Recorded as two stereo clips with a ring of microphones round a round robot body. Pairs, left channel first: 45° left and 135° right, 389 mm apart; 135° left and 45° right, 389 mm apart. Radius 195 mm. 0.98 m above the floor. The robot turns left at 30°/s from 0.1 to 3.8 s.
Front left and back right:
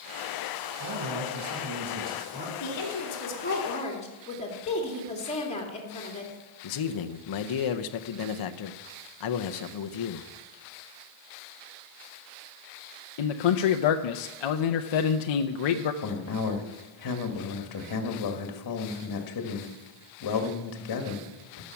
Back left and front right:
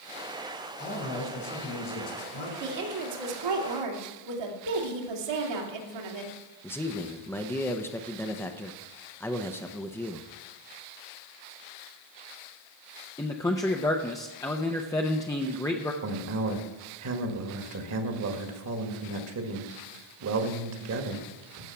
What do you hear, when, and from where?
0.8 s a man speaking: 150° right, 4.5 m; by 2.5 s 160° left, 4.5 m
2.6 s a woman speaking: 5° left, 2.5 m; by 6.3 s 30° right, 2.5 m
6.6 s a man speaking: 50° left, 0.8 m
13.2 s a man speaking: 55° left, 0.7 m
16.0 s a man speaking: 5° left, 1.7 m